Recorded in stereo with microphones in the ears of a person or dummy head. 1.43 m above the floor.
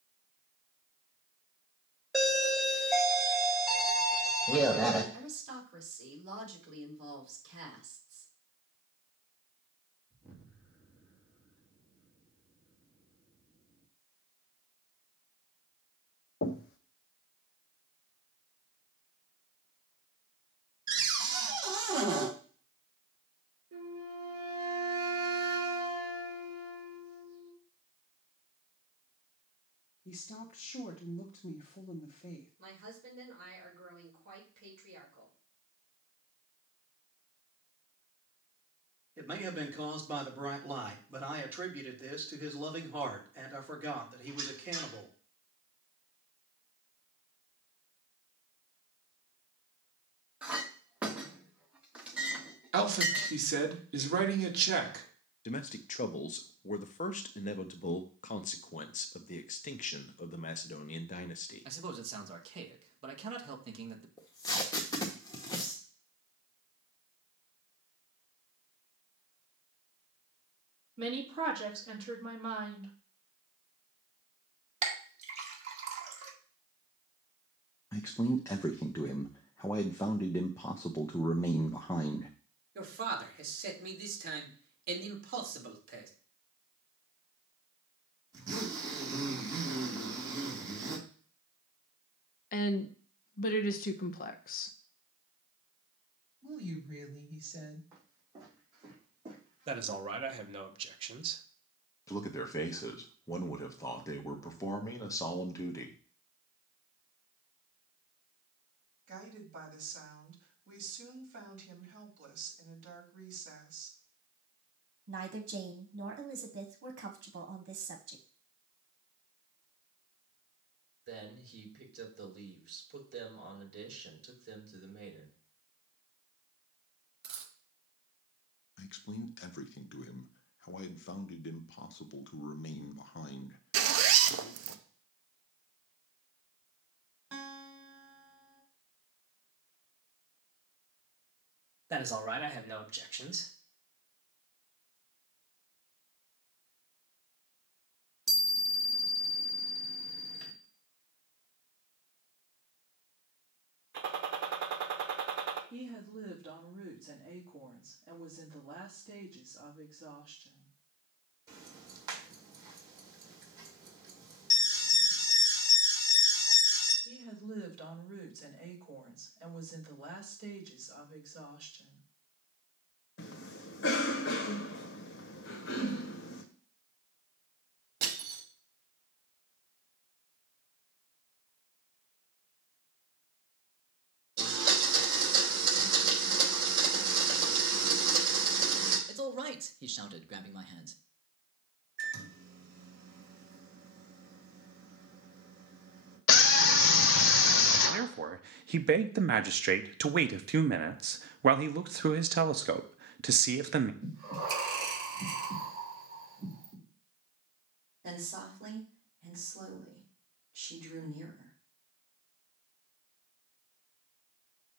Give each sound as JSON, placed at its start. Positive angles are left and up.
{"t": 2.1, "sound": "a doorbell", "side_deg": 5, "distance_m": 1.4}
{"t": 5.1, "sound": "a woman speaking", "side_deg": -50, "distance_m": 4.0}
{"t": 10.1, "sound": "an explosion", "side_deg": -15, "distance_m": 1.9}
{"t": 16.4, "sound": "knocking", "side_deg": 65, "distance_m": 0.7}
{"t": 20.9, "sound": "a cupboard door", "side_deg": -30, "distance_m": 1.7}
{"t": 23.7, "sound": "a flute", "side_deg": -65, "distance_m": 2.0}
{"t": 30.1, "sound": "a woman speaking", "side_deg": 45, "distance_m": 0.8}
{"t": 32.6, "sound": "a woman speaking", "side_deg": -55, "distance_m": 3.0}
{"t": 39.2, "sound": "a man speaking", "side_deg": -15, "distance_m": 2.0}
{"t": 44.3, "sound": "a squeak", "side_deg": -30, "distance_m": 5.0}
{"t": 50.4, "sound": "a clink", "side_deg": 0, "distance_m": 0.9}
{"t": 52.7, "sound": "a man speaking", "side_deg": -65, "distance_m": 1.7}
{"t": 55.5, "sound": "a man speaking", "side_deg": 45, "distance_m": 0.6}
{"t": 61.6, "sound": "a man speaking", "side_deg": -40, "distance_m": 1.6}
{"t": 64.2, "sound": "tape being pulled", "side_deg": 25, "distance_m": 1.0}
{"t": 71.0, "sound": "a woman speaking", "side_deg": -40, "distance_m": 3.0}
{"t": 74.8, "sound": "a clink", "side_deg": -45, "distance_m": 1.9}
{"t": 77.9, "sound": "a man speaking", "side_deg": 20, "distance_m": 0.5}
{"t": 82.8, "sound": "a man speaking", "side_deg": -55, "distance_m": 2.5}
{"t": 88.3, "sound": "a zipper", "side_deg": -30, "distance_m": 2.5}
{"t": 92.5, "sound": "a woman speaking", "side_deg": 45, "distance_m": 0.8}
{"t": 96.4, "sound": "a woman speaking", "side_deg": -45, "distance_m": 4.5}
{"t": 97.9, "sound": "footsteps", "side_deg": -20, "distance_m": 3.0}
{"t": 99.7, "sound": "a man speaking", "side_deg": -40, "distance_m": 1.1}
{"t": 102.1, "sound": "a man speaking", "side_deg": 15, "distance_m": 1.2}
{"t": 109.1, "sound": "a woman speaking", "side_deg": -55, "distance_m": 4.5}
{"t": 115.1, "sound": "a woman speaking", "side_deg": -60, "distance_m": 1.2}
{"t": 121.1, "sound": "a man speaking", "side_deg": -60, "distance_m": 5.0}
{"t": 127.2, "sound": "a dropped coin", "side_deg": -40, "distance_m": 4.0}
{"t": 128.8, "sound": "a man speaking", "side_deg": 65, "distance_m": 0.8}
{"t": 133.7, "sound": "a zipper", "side_deg": -75, "distance_m": 0.7}
{"t": 137.3, "sound": "a guitar", "side_deg": -15, "distance_m": 3.0}
{"t": 141.9, "sound": "a man speaking", "side_deg": -20, "distance_m": 1.8}
{"t": 148.3, "sound": "a chime", "side_deg": -5, "distance_m": 1.8}
{"t": 153.9, "sound": "a gunshot", "side_deg": -60, "distance_m": 0.9}
{"t": 155.7, "sound": "a woman speaking", "side_deg": -40, "distance_m": 3.5}
{"t": 161.5, "sound": "ticking", "side_deg": -25, "distance_m": 2.0}
{"t": 164.5, "sound": "an alarm", "side_deg": 15, "distance_m": 1.3}
{"t": 167.0, "sound": "a woman speaking", "side_deg": -50, "distance_m": 4.5}
{"t": 173.2, "sound": "a cough", "side_deg": 75, "distance_m": 1.2}
{"t": 178.0, "sound": "crushing", "side_deg": -60, "distance_m": 3.5}
{"t": 184.4, "sound": "a blender", "side_deg": -35, "distance_m": 4.0}
{"t": 189.1, "sound": "a man speaking", "side_deg": -35, "distance_m": 1.0}
{"t": 192.0, "sound": "a microwave", "side_deg": -60, "distance_m": 2.5}
{"t": 196.3, "sound": "a scream", "side_deg": 70, "distance_m": 1.7}
{"t": 197.9, "sound": "a man speaking", "side_deg": -45, "distance_m": 0.7}
{"t": 204.0, "sound": "breathing", "side_deg": -30, "distance_m": 3.5}
{"t": 208.0, "sound": "a woman speaking", "side_deg": -60, "distance_m": 3.0}